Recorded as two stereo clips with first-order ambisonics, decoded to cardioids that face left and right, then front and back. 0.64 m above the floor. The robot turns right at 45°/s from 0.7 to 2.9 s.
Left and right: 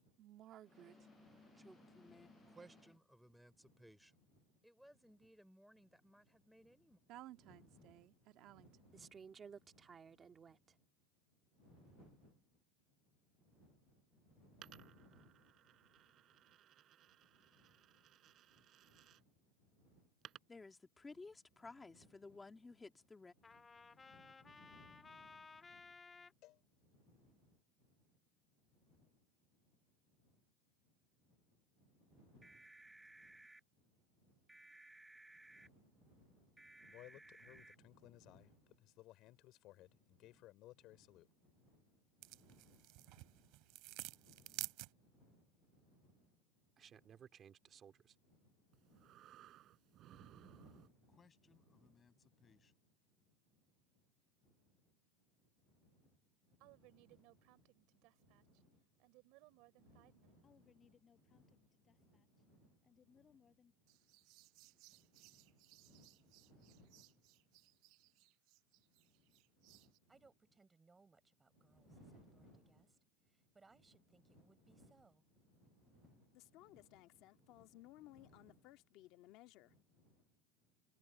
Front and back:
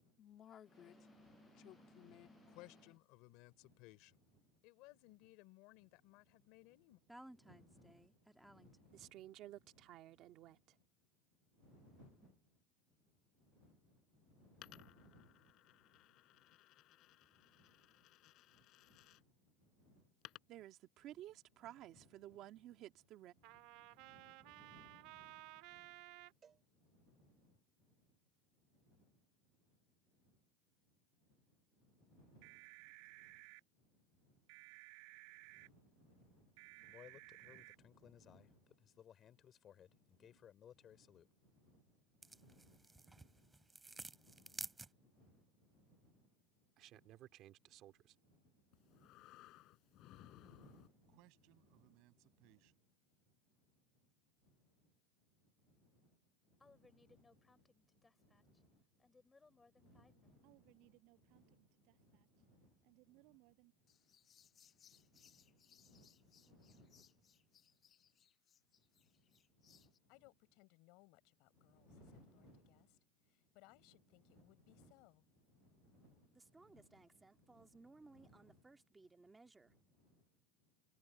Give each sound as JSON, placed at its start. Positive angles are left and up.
{"t": 0.2, "sound": "a woman speaking", "azimuth_deg": -50}
{"t": 2.4, "sound": "a man speaking", "azimuth_deg": -25}
{"t": 4.6, "sound": "a woman speaking", "azimuth_deg": 0}
{"t": 7.1, "sound": "a woman speaking", "azimuth_deg": -95}
{"t": 8.9, "sound": "a woman speaking", "azimuth_deg": -155}
{"t": 14.6, "sound": "a dropped coin", "azimuth_deg": -40}
{"t": 20.5, "sound": "a woman speaking", "azimuth_deg": 165}
{"t": 23.4, "sound": "a trumpet", "azimuth_deg": 165}
{"t": 26.4, "sound": "a cowbell", "azimuth_deg": 120}
{"t": 32.4, "sound": "an alarm", "azimuth_deg": -175}
{"t": 36.9, "sound": "a man speaking", "azimuth_deg": 55}
{"t": 42.2, "sound": "tearing paper", "azimuth_deg": -100}
{"t": 46.8, "sound": "a man speaking", "azimuth_deg": -145}
{"t": 48.7, "sound": "breathing", "azimuth_deg": -40}
{"t": 51.0, "sound": "a man speaking", "azimuth_deg": 160}
{"t": 56.6, "sound": "a woman speaking", "azimuth_deg": -80}
{"t": 60.4, "sound": "a woman speaking", "azimuth_deg": 160}
{"t": 63.9, "sound": "a bird", "azimuth_deg": -65}
{"t": 70.1, "sound": "a woman speaking", "azimuth_deg": -15}
{"t": 76.3, "sound": "a woman speaking", "azimuth_deg": 105}